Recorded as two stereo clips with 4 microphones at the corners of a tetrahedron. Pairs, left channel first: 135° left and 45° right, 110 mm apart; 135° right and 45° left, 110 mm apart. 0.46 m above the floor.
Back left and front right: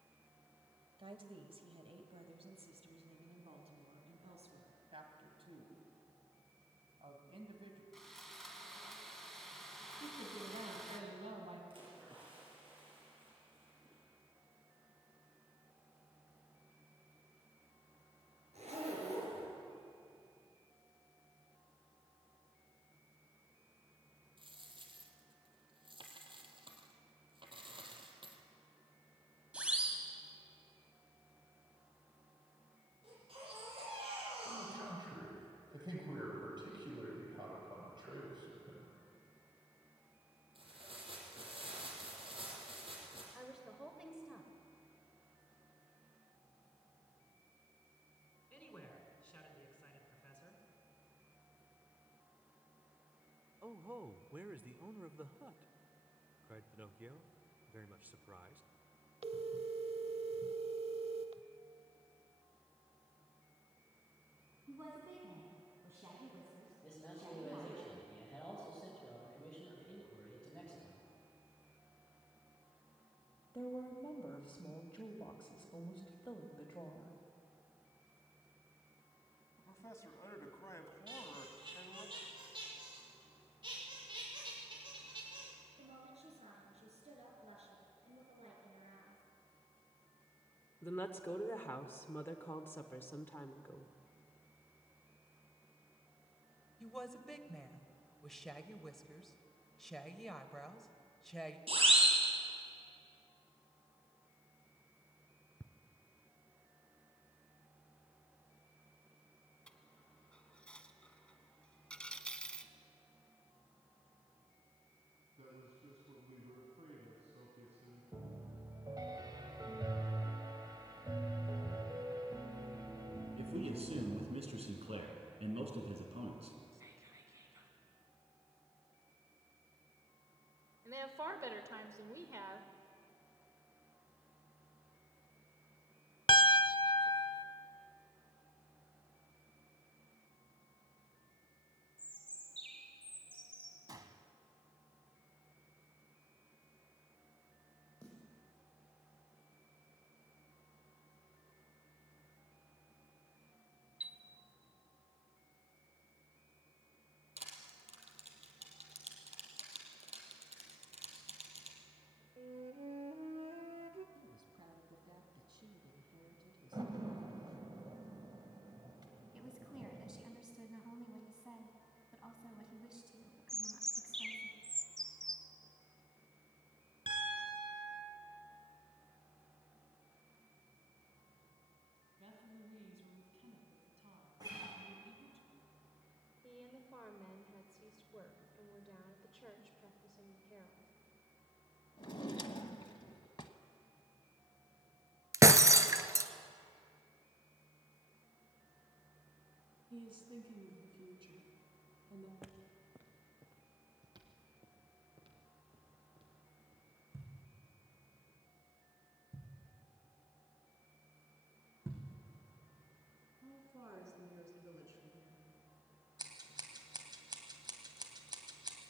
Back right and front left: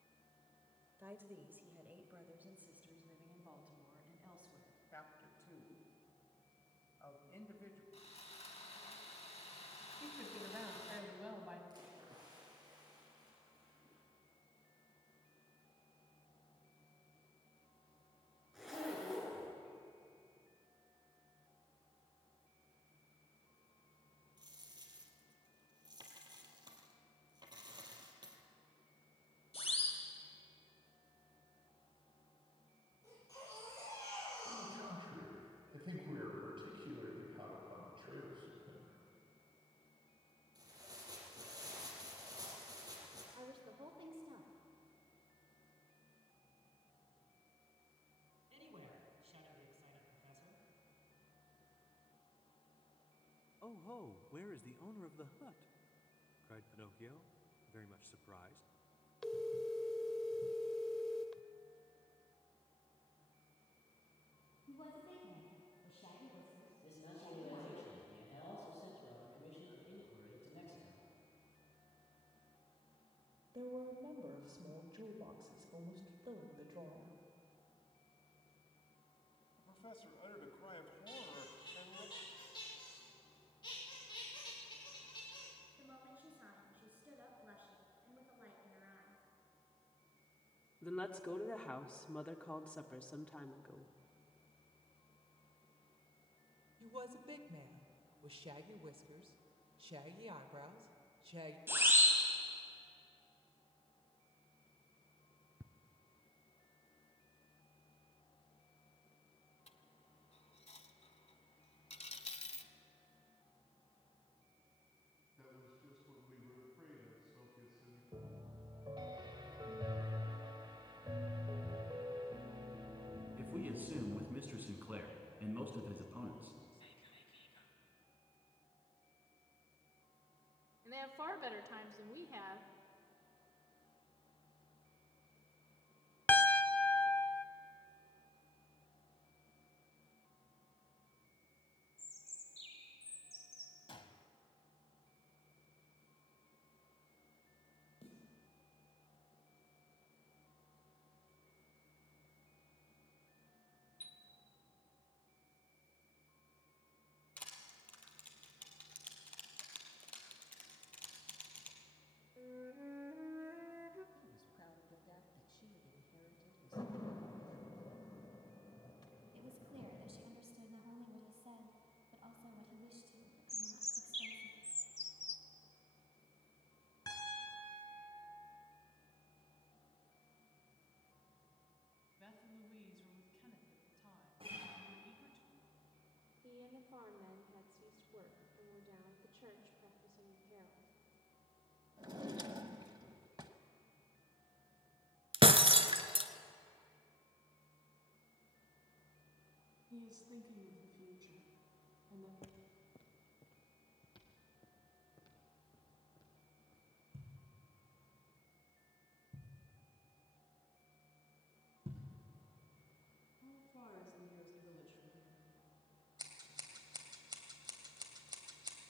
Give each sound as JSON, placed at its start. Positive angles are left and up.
{"t": 1.0, "sound": "a woman speaking", "azimuth_deg": -20, "distance_m": 1.8}
{"t": 4.9, "sound": "a man speaking", "azimuth_deg": -70, "distance_m": 3.0}
{"t": 7.9, "sound": "sawing", "azimuth_deg": -135, "distance_m": 3.0}
{"t": 10.0, "sound": "a woman speaking", "azimuth_deg": -35, "distance_m": 4.0}
{"t": 11.7, "sound": "a splash", "azimuth_deg": -5, "distance_m": 8.5}
{"t": 18.5, "sound": "a zipper", "azimuth_deg": -45, "distance_m": 6.0}
{"t": 24.4, "sound": "a dropped coin", "azimuth_deg": -5, "distance_m": 2.5}
{"t": 29.5, "sound": "a siren", "azimuth_deg": -125, "distance_m": 3.0}
{"t": 33.0, "sound": "a baby crying", "azimuth_deg": -75, "distance_m": 8.5}
{"t": 34.5, "sound": "a man speaking", "azimuth_deg": 5, "distance_m": 9.0}
{"t": 40.5, "sound": "tearing paper", "azimuth_deg": -10, "distance_m": 5.5}
{"t": 43.4, "sound": "a woman speaking", "azimuth_deg": 35, "distance_m": 1.9}
{"t": 48.5, "sound": "a man speaking", "azimuth_deg": 55, "distance_m": 3.5}
{"t": 53.6, "sound": "a man speaking", "azimuth_deg": -85, "distance_m": 0.8}
{"t": 59.2, "sound": "a phone ringing", "azimuth_deg": -50, "distance_m": 0.9}
{"t": 64.7, "sound": "a woman speaking", "azimuth_deg": -110, "distance_m": 4.0}
{"t": 66.8, "sound": "a man speaking", "azimuth_deg": -145, "distance_m": 8.5}
{"t": 73.5, "sound": "a woman speaking", "azimuth_deg": 65, "distance_m": 2.0}
{"t": 79.6, "sound": "a man speaking", "azimuth_deg": -165, "distance_m": 2.0}
{"t": 81.1, "sound": "a squeak", "azimuth_deg": -90, "distance_m": 6.0}
{"t": 85.8, "sound": "a woman speaking", "azimuth_deg": -30, "distance_m": 6.0}
{"t": 90.8, "sound": "a woman speaking", "azimuth_deg": 165, "distance_m": 1.2}
{"t": 96.8, "sound": "a woman speaking", "azimuth_deg": 50, "distance_m": 1.7}
{"t": 101.7, "sound": "a siren", "azimuth_deg": -25, "distance_m": 4.5}
{"t": 105.6, "sound": "ticking", "azimuth_deg": 80, "distance_m": 0.6}
{"t": 109.7, "sound": "a dropped coin", "azimuth_deg": -145, "distance_m": 1.1}
{"t": 115.4, "sound": "a man speaking", "azimuth_deg": -40, "distance_m": 3.5}
{"t": 118.1, "sound": "a piano", "azimuth_deg": 5, "distance_m": 2.0}
{"t": 123.4, "sound": "a man speaking", "azimuth_deg": -30, "distance_m": 4.0}
{"t": 126.7, "sound": "whispering", "azimuth_deg": -105, "distance_m": 3.0}
{"t": 130.8, "sound": "a woman speaking", "azimuth_deg": 0, "distance_m": 1.6}
{"t": 136.3, "sound": "a piano", "azimuth_deg": 150, "distance_m": 0.6}
{"t": 142.0, "sound": "a bird", "azimuth_deg": -145, "distance_m": 3.5}
{"t": 143.9, "sound": "a gunshot", "azimuth_deg": -100, "distance_m": 1.1}
{"t": 148.0, "sound": "a snare drum", "azimuth_deg": -145, "distance_m": 5.5}
{"t": 154.0, "sound": "a chime", "azimuth_deg": -125, "distance_m": 1.4}
{"t": 157.4, "sound": "crushing", "azimuth_deg": -55, "distance_m": 3.0}
{"t": 162.4, "sound": "a flute", "azimuth_deg": -25, "distance_m": 1.2}
{"t": 164.2, "sound": "a woman speaking", "azimuth_deg": -90, "distance_m": 3.0}
{"t": 166.7, "sound": "a door slam", "azimuth_deg": -90, "distance_m": 1.9}
{"t": 169.3, "sound": "a woman speaking", "azimuth_deg": 40, "distance_m": 4.0}
{"t": 173.5, "sound": "a bird", "azimuth_deg": -140, "distance_m": 1.0}
{"t": 177.1, "sound": "a piano", "azimuth_deg": -80, "distance_m": 4.0}
{"t": 182.2, "sound": "a woman speaking", "azimuth_deg": -50, "distance_m": 4.0}
{"t": 184.4, "sound": "a guitar", "azimuth_deg": 10, "distance_m": 7.5}
{"t": 186.4, "sound": "a woman speaking", "azimuth_deg": 50, "distance_m": 1.4}
{"t": 192.0, "sound": "a drawer", "azimuth_deg": 90, "distance_m": 1.1}
{"t": 195.3, "sound": "breaking glass", "azimuth_deg": 15, "distance_m": 1.0}
{"t": 199.9, "sound": "a woman speaking", "azimuth_deg": -5, "distance_m": 4.0}
{"t": 202.4, "sound": "footsteps", "azimuth_deg": -135, "distance_m": 1.4}
{"t": 207.1, "sound": "a thud", "azimuth_deg": 20, "distance_m": 5.0}
{"t": 213.4, "sound": "a woman speaking", "azimuth_deg": -105, "distance_m": 4.5}
{"t": 216.2, "sound": "scissors", "azimuth_deg": 0, "distance_m": 2.5}